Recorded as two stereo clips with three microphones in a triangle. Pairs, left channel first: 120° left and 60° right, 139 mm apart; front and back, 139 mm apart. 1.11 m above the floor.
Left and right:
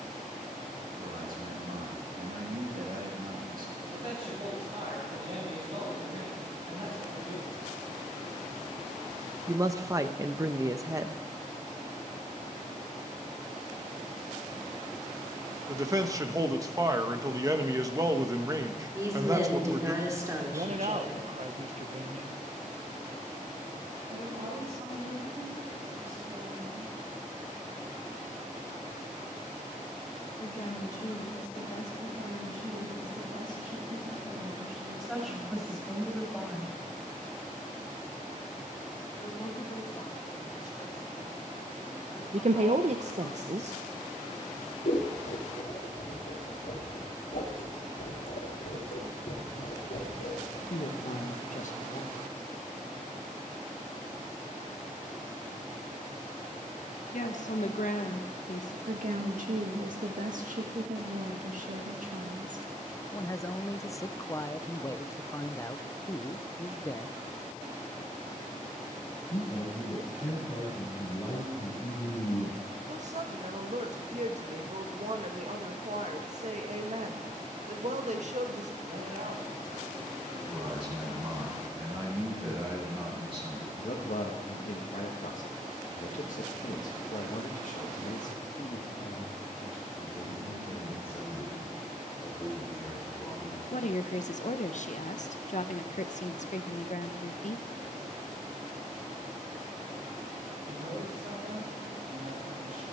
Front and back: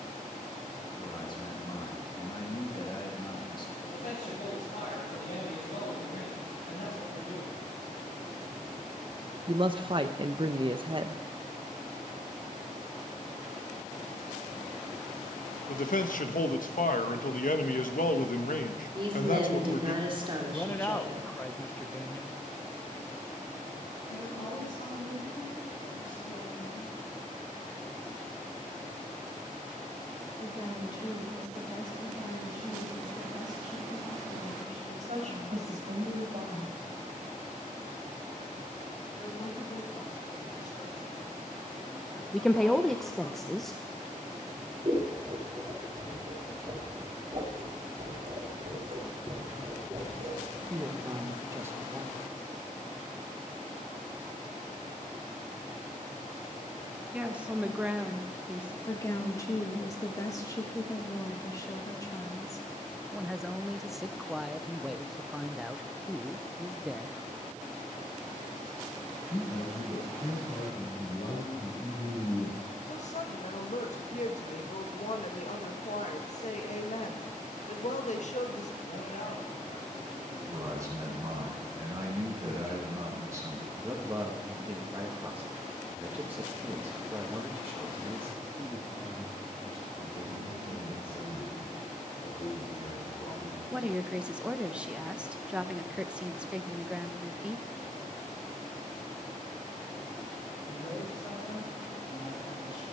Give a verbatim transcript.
Otherwise, my mind, and I knew that I had not been so. That should hold fire, but then it's low here, and that's what we do. You must fight and bring me his head. The defense should hold its fire until the enemy is well within range. These and that's what we're doing. Run it out, cried Mister Damon. We can pay all the expenses. You will come just for that. Yes, on the ground. Her gown, too, is the best she could have worn to show her charms. One has only to sit quiet and wait to find out who is dead. You thought you would care for it if you liked the evening. Till sudden an alert appeared to me, both one and the other choir say amen. But while they showed this run it out, wise men mine, and I knew that I had not misunderstood. I wrote love and ink right across it, and I took such pains, for I wanted to show it to Nancy. He would come just for dinner. Everything is suddenly a holy air of longing. What are your Grace's orders? She asked, dropping a curtsy and scraping the ground with her feet. He rose to step down, and I found the sheet.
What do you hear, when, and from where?
1.0 s a man speaking: 60° right, 1.6 m
3.8 s a man speaking: 10° right, 8 m
9.5 s a man speaking: 125° right, 0.7 m
15.7 s a man speaking: 5° left, 1.2 m
18.9 s a woman speaking: 125° right, 2.5 m
20.5 s a man speaking: 75° right, 0.8 m
24.1 s a woman speaking: 20° right, 5.5 m
30.4 s a woman speaking: 55° left, 4.5 m
32.0 s a woman speaking: 65° right, 7.5 m
35.0 s a woman speaking: 145° right, 5 m
39.2 s a woman speaking: 60° left, 2 m
42.3 s a woman speaking: 90° right, 0.6 m
44.9 s scissors: 130° left, 1.8 m
50.7 s a man speaking: 110° left, 1.4 m
57.1 s a woman speaking: 100° left, 1.1 m
58.9 s a woman speaking: 65° right, 1.8 m
63.1 s a man speaking: 95° left, 0.5 m
69.3 s a man speaking: 55° left, 4 m
72.9 s a woman speaking: 30° right, 1.6 m
78.8 s a man speaking: 25° right, 7.5 m
80.5 s a man speaking: 110° right, 5 m
83.8 s a man speaking: 105° left, 1.5 m
88.6 s a man speaking: 70° left, 1.6 m
90.0 s a man speaking: 50° left, 4.5 m
93.7 s a woman speaking: 100° left, 0.8 m
100.7 s a man speaking: 55° right, 6.5 m